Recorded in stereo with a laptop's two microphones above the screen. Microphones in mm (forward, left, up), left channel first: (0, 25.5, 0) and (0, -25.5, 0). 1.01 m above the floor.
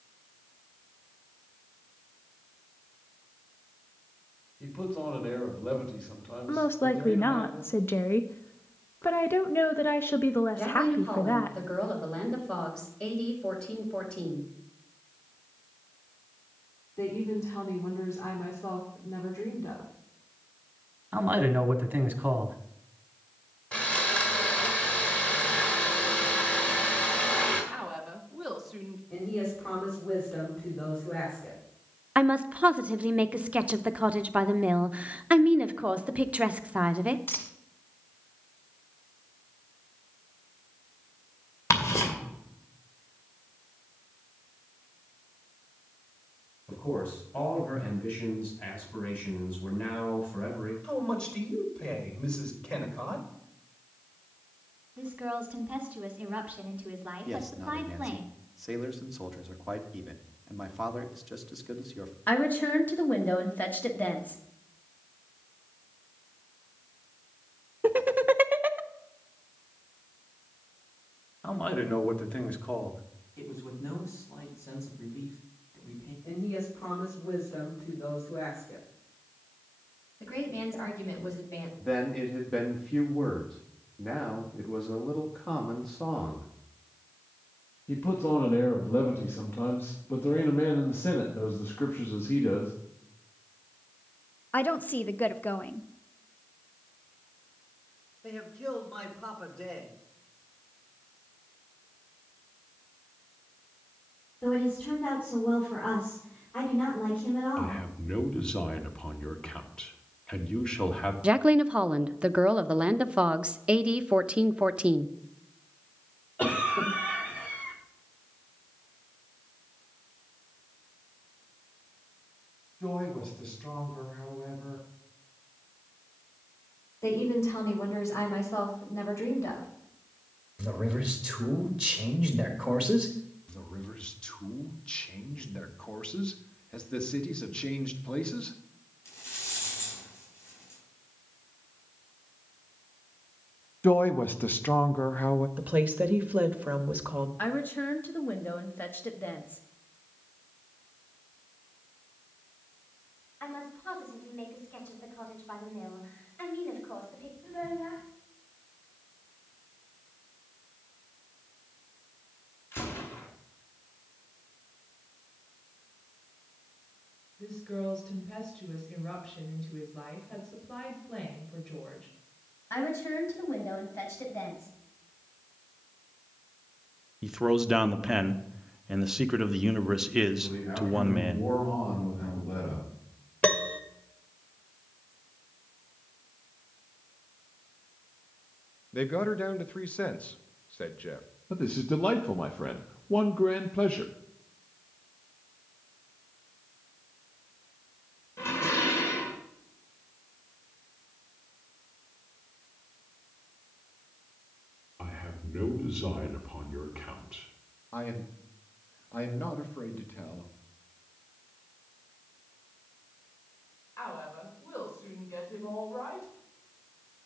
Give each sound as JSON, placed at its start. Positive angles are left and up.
{"t": 4.6, "sound": "a man speaking", "side_deg": 25, "distance_m": 2.0}
{"t": 6.5, "sound": "a woman speaking", "side_deg": 50, "distance_m": 0.5}
{"t": 10.6, "sound": "a woman speaking", "side_deg": 25, "distance_m": 4.5}
{"t": 17.0, "sound": "a woman speaking", "side_deg": 80, "distance_m": 2.5}
{"t": 21.1, "sound": "a man speaking", "side_deg": -35, "distance_m": 2.0}
{"t": 23.7, "sound": "sawing", "side_deg": 25, "distance_m": 1.7}
{"t": 27.7, "sound": "a woman speaking", "side_deg": -5, "distance_m": 2.5}
{"t": 29.1, "sound": "a woman speaking", "side_deg": 25, "distance_m": 3.0}
{"t": 32.1, "sound": "a woman speaking", "side_deg": -25, "distance_m": 0.7}
{"t": 37.3, "sound": "a dropped coin", "side_deg": 45, "distance_m": 1.3}
{"t": 41.7, "sound": "ticking", "side_deg": 80, "distance_m": 2.5}
{"t": 46.7, "sound": "a man speaking", "side_deg": 35, "distance_m": 5.0}
{"t": 50.8, "sound": "a man speaking", "side_deg": 20, "distance_m": 4.5}
{"t": 55.0, "sound": "a woman speaking", "side_deg": -25, "distance_m": 3.0}
{"t": 57.2, "sound": "a man speaking", "side_deg": -5, "distance_m": 1.7}
{"t": 62.3, "sound": "a woman speaking", "side_deg": 35, "distance_m": 1.3}
{"t": 67.8, "sound": "laughter", "side_deg": -35, "distance_m": 0.7}
{"t": 71.4, "sound": "a man speaking", "side_deg": 30, "distance_m": 1.8}
{"t": 73.4, "sound": "a man speaking", "side_deg": 75, "distance_m": 5.0}
{"t": 76.2, "sound": "a woman speaking", "side_deg": 75, "distance_m": 4.5}
{"t": 80.2, "sound": "a woman speaking", "side_deg": 85, "distance_m": 6.5}
{"t": 81.8, "sound": "a man speaking", "side_deg": 15, "distance_m": 1.8}
{"t": 87.9, "sound": "a man speaking", "side_deg": 50, "distance_m": 1.5}
{"t": 94.5, "sound": "a woman speaking", "side_deg": 35, "distance_m": 0.6}
{"t": 98.2, "sound": "a man speaking", "side_deg": 20, "distance_m": 3.5}
{"t": 104.4, "sound": "a woman speaking", "side_deg": 35, "distance_m": 3.5}
{"t": 107.6, "sound": "a man speaking", "side_deg": 20, "distance_m": 1.9}
{"t": 111.2, "sound": "a woman speaking", "side_deg": -20, "distance_m": 0.7}
{"t": 116.4, "sound": "a cough", "side_deg": 40, "distance_m": 2.5}
{"t": 122.8, "sound": "a woman speaking", "side_deg": 25, "distance_m": 5.0}
{"t": 127.0, "sound": "a woman speaking", "side_deg": 80, "distance_m": 4.0}
{"t": 130.6, "sound": "a man speaking", "side_deg": 5, "distance_m": 1.2}
{"t": 133.5, "sound": "a man speaking", "side_deg": 20, "distance_m": 1.5}
{"t": 139.1, "sound": "a rattle", "side_deg": 65, "distance_m": 6.0}
{"t": 143.8, "sound": "a woman speaking", "side_deg": 40, "distance_m": 0.7}
{"t": 145.6, "sound": "a woman speaking", "side_deg": -30, "distance_m": 1.3}
{"t": 147.4, "sound": "a woman speaking", "side_deg": 40, "distance_m": 1.1}
{"t": 153.4, "sound": "a woman speaking", "side_deg": 40, "distance_m": 6.5}
{"t": 157.4, "sound": "a child speaking", "side_deg": 50, "distance_m": 4.0}
{"t": 162.7, "sound": "a gunshot", "side_deg": 50, "distance_m": 1.6}
{"t": 167.4, "sound": "a woman speaking", "side_deg": 15, "distance_m": 4.5}
{"t": 172.7, "sound": "a woman speaking", "side_deg": 60, "distance_m": 6.5}
{"t": 177.2, "sound": "a man speaking", "side_deg": -10, "distance_m": 0.6}
{"t": 180.4, "sound": "a man speaking", "side_deg": 50, "distance_m": 5.5}
{"t": 183.4, "sound": "a piano", "side_deg": 25, "distance_m": 1.4}
{"t": 188.9, "sound": "a man speaking", "side_deg": 30, "distance_m": 0.8}
{"t": 191.5, "sound": "a man speaking", "side_deg": 25, "distance_m": 0.8}
{"t": 198.4, "sound": "dishes clattering", "side_deg": 65, "distance_m": 2.0}
{"t": 205.0, "sound": "a man speaking", "side_deg": -10, "distance_m": 3.0}
{"t": 207.9, "sound": "a man speaking", "side_deg": 45, "distance_m": 1.4}
{"t": 214.0, "sound": "a woman speaking", "side_deg": 70, "distance_m": 4.5}